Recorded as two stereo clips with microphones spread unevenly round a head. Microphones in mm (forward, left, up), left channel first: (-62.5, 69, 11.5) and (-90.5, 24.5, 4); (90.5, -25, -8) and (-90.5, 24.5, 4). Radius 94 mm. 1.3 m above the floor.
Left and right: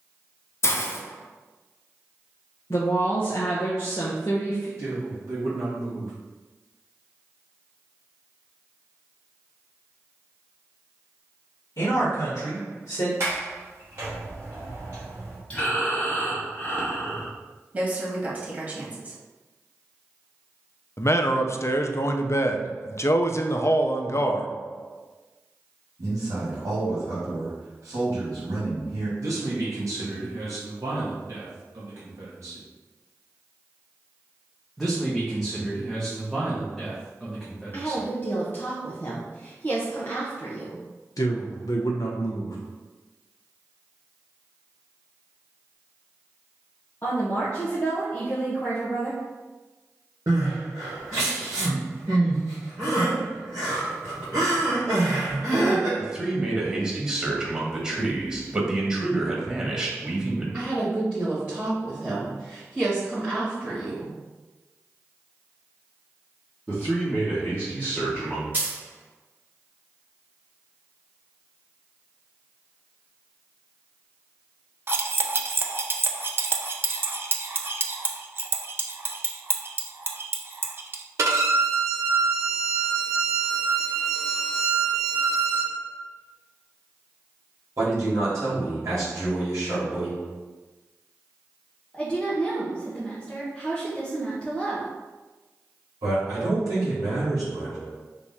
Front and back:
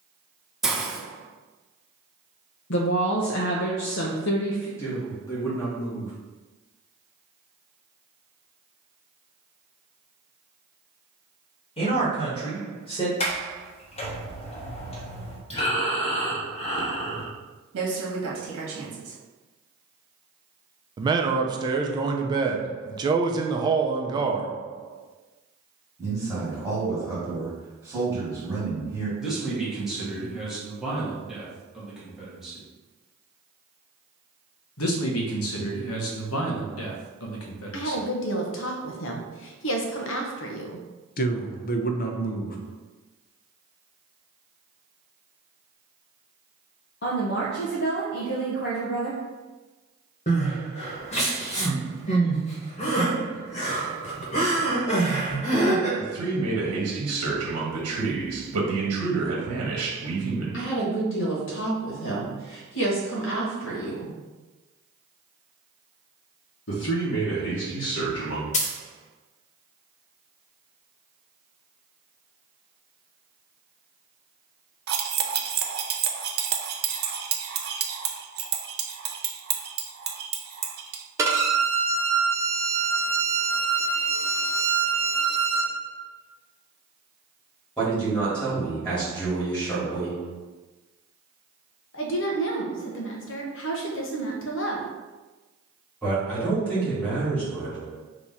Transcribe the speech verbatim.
The walls average some thirty feet. Still, they would not move. In our country, said... No, sir, we've got to take our chances. The men are upstairs going to bed. Joe is in the hall on guard. Inside, all with uproar, soldiers running here. This may be considered as the violent death of the Confederacy. This may be considered as the violent death of the Confederacy. I had a good deal of talk with him. He has come after you. Still, they would not move. On the march, Isabella? Eagerly inquired her brother. The three made a hasty search among the trees, but the intruder had vanished, leaving the... I had a good deal of talk with him. He has come after you. The three made a hasty search among... Why did you not tell me? Asked Julius sharply. I do not know, said the master. How should this amount to love? But I don't think it matters much.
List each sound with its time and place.
0.6 s a hiss: 80° left, 0.5 m
2.7 s a woman speaking: 20° left, 0.5 m
4.8 s a man speaking: 90° right, 1.8 m
11.8 s a man speaking: 45° left, 1.2 m
13.2 s a sliding door: 70° right, 0.8 m
15.5 s breathing: 25° left, 1.3 m
17.7 s a woman speaking: 175° right, 1.6 m
21.0 s a man speaking: 95° left, 0.6 m
26.0 s a man speaking: 115° right, 2 m
29.2 s a man speaking: 105° right, 1.4 m
34.8 s a man speaking: 30° right, 0.9 m
37.7 s a woman speaking: 10° right, 0.7 m
41.2 s a man speaking: 30° left, 0.6 m
47.0 s a woman speaking: 10° right, 0.7 m
50.3 s crying: 75° right, 1.4 m
56.0 s a man speaking: 165° left, 1.2 m
60.5 s a woman speaking: 40° right, 1.3 m
66.7 s a man speaking: 35° right, 1.1 m
68.5 s a dropped coin: 60° right, 0.8 m
74.9 s cutlery clinking: 170° right, 0.6 m
81.2 s a violin: 120° right, 0.8 m
87.8 s a man speaking: 95° right, 1.9 m
91.9 s a woman speaking: 25° right, 0.9 m
96.0 s a man speaking: 100° right, 1.9 m